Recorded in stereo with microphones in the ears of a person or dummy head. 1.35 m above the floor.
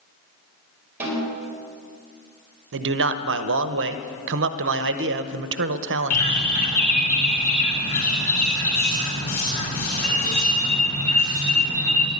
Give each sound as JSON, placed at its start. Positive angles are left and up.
{"t": 1.0, "sound": "a snare drum", "side_deg": -10, "distance_m": 5.0}
{"t": 2.7, "sound": "a man speaking", "side_deg": -70, "distance_m": 0.8}
{"t": 6.1, "sound": "a bird", "side_deg": 45, "distance_m": 2.5}